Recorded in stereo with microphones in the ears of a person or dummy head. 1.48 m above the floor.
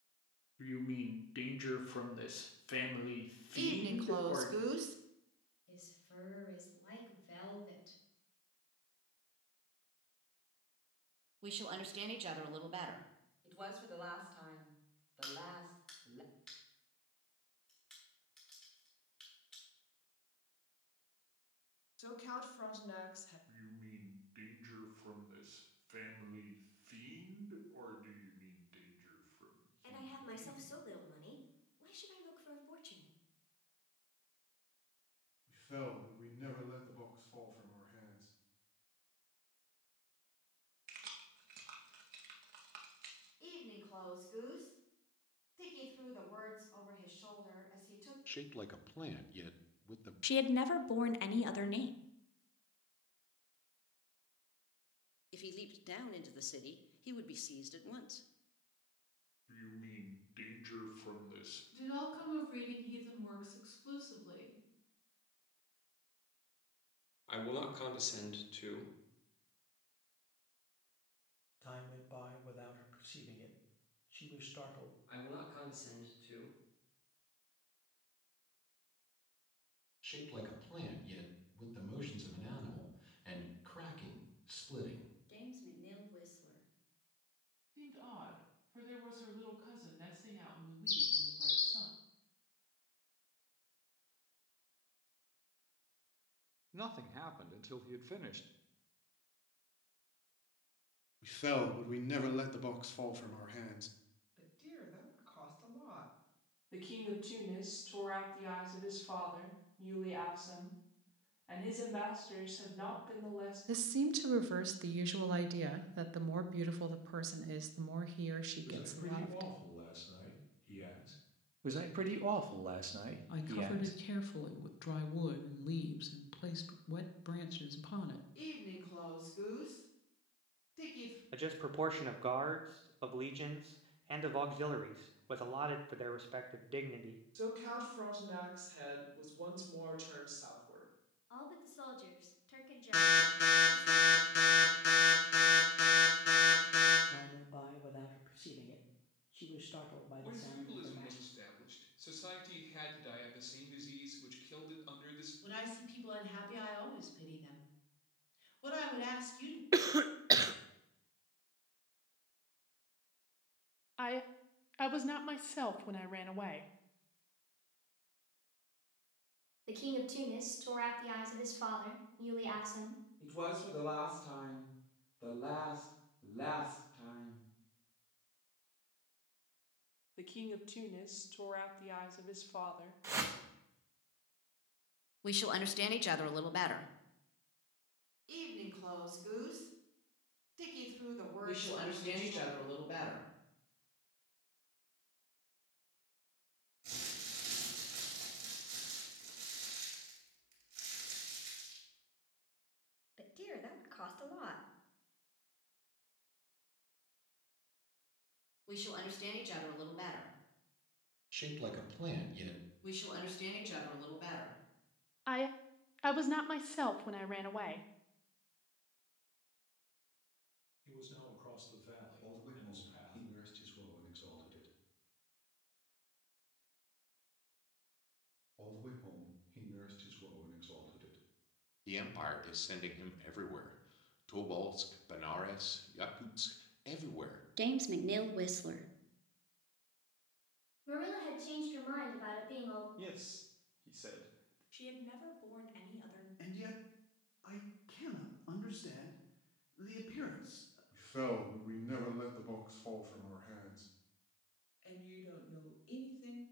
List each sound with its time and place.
0.6 s a man speaking: 70° left (ahead or behind), 0.9 m
3.5 s a woman speaking: 70° right (ahead or behind), 1.1 m
5.7 s a woman speaking: 75° left (ahead or behind), 3 m
11.4 s a woman speaking: 35° right (ahead or behind), 0.8 m
13.4 s a woman speaking: 10° right (ahead or behind), 3 m
15.2 s a crack: 10° left (ahead or behind), 1.7 m
22.0 s a woman speaking: 75° left (ahead or behind), 1.4 m
23.5 s a man speaking: 50° right (ahead or behind), 1.7 m
29.8 s a woman speaking: 80° left, 1.9 m
35.5 s a man speaking: 40° left (ahead or behind), 4 m
40.9 s keys jangling: 40° right (ahead or behind), 0.8 m
43.4 s a woman speaking: 20° left (ahead or behind), 4 m
48.3 s a man speaking: 5° left (ahead or behind), 0.6 m
50.2 s a woman speaking: 60° left (ahead or behind), 0.6 m
55.3 s a woman speaking: 70° left (ahead or behind), 0.7 m
59.5 s a man speaking: 50° left (ahead or behind), 1.8 m
61.7 s a woman speaking: 80° left, 4.5 m
67.3 s a man speaking: 35° left (ahead or behind), 1.5 m
71.6 s a man speaking: 20° left (ahead or behind), 1.7 m
75.1 s a man speaking: 70° left (ahead or behind), 3 m
80.0 s a man speaking: 5° left (ahead or behind), 4.5 m
85.3 s a woman speaking: 60° left (ahead or behind), 2.5 m
87.8 s a woman speaking: 15° right (ahead or behind), 4 m
90.9 s a bird: 20° left (ahead or behind), 2.5 m
96.7 s a man speaking: 15° right (ahead or behind), 0.6 m
101.2 s a man speaking: 35° left (ahead or behind), 1.0 m
104.4 s a woman speaking: 5° right (ahead or behind), 4.5 m
106.7 s a woman speaking: 15° left (ahead or behind), 3 m
113.7 s a woman speaking: 60° right (ahead or behind), 0.7 m
118.6 s a man speaking: 65° left (ahead or behind), 4 m
121.6 s a man speaking: 35° right (ahead or behind), 0.7 m
123.3 s a woman speaking: 60° left (ahead or behind), 0.8 m
128.3 s a woman speaking: 60° left (ahead or behind), 1.5 m
131.3 s a man speaking: 25° right (ahead or behind), 0.7 m
137.3 s a woman speaking: 70° right (ahead or behind), 2 m
141.3 s a woman speaking: 70° left (ahead or behind), 1.5 m
142.9 s an alarm: 60° left (ahead or behind), 2.0 m
147.1 s a man speaking: 40° left (ahead or behind), 0.8 m
150.2 s a man speaking: 20° left (ahead or behind), 1.6 m
155.4 s a woman speaking: 50° left (ahead or behind), 3 m
159.7 s a cough: 20° right (ahead or behind), 0.5 m
164.0 s a woman speaking: 10° left (ahead or behind), 0.6 m
169.7 s a woman speaking: 55° right (ahead or behind), 1.6 m
173.2 s a woman speaking: 20° left (ahead or behind), 2.5 m
180.2 s a woman speaking: 45° left (ahead or behind), 0.7 m
183.0 s a whoosh: 15° right (ahead or behind), 0.9 m
185.2 s a woman speaking: 60° left (ahead or behind), 0.6 m
188.3 s a woman speaking: 75° right (ahead or behind), 1.9 m
191.4 s a woman speaking: 40° left (ahead or behind), 1.6 m
196.8 s crumpling: 65° right (ahead or behind), 2.5 m
203.2 s a woman speaking: 5° left (ahead or behind), 1.6 m
208.7 s a woman speaking: 20° left (ahead or behind), 3 m
211.3 s a man speaking: 55° right (ahead or behind), 1.7 m
212.8 s a woman speaking: 70° left (ahead or behind), 5 m
215.3 s a woman speaking: 10° left (ahead or behind), 0.6 m
220.8 s a man speaking: 65° left (ahead or behind), 5 m
222.2 s a man speaking: 40° left (ahead or behind), 5 m
228.6 s a man speaking: 15° right (ahead or behind), 3 m
231.9 s a man speaking: 25° left (ahead or behind), 1.0 m
237.6 s a woman speaking: 55° right (ahead or behind), 0.7 m
240.9 s a woman speaking: 45° left (ahead or behind), 3 m
243.0 s a man speaking: 15° right (ahead or behind), 1.0 m
244.7 s a woman speaking: 50° left (ahead or behind), 2.5 m
246.4 s a man speaking: 80° left, 1.2 m
250.9 s a man speaking: 20° left (ahead or behind), 2 m
254.8 s a woman speaking: 85° left, 3 m